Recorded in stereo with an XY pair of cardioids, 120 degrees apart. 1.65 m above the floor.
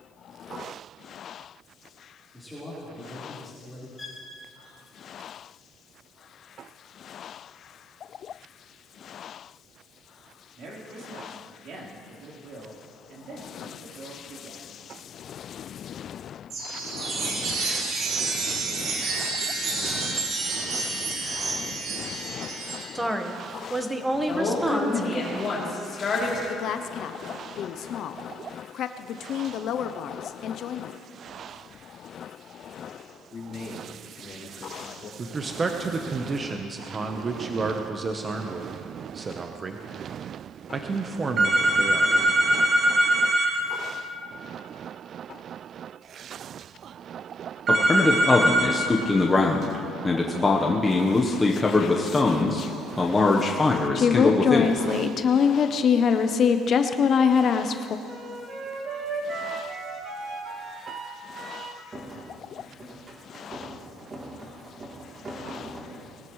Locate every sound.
2.3 s a man speaking: 5° left, 4.5 m
4.0 s a violin: 20° left, 3.5 m
10.6 s a man speaking: 60° right, 4 m
16.5 s a chime: 60° right, 2.5 m
22.9 s a woman speaking: 10° right, 1.3 m
24.3 s a woman speaking: 40° left, 3 m
26.5 s a woman speaking: 60° left, 0.6 m
33.3 s a man speaking: 35° left, 4.5 m
35.2 s a man speaking: 30° right, 0.9 m
41.4 s a phone ringing: 50° right, 3 m
47.7 s a man speaking: 20° left, 1.1 m
54.0 s a woman speaking: 45° left, 0.7 m
58.1 s a flute: 55° right, 3 m
61.9 s a rattle: 30° right, 3 m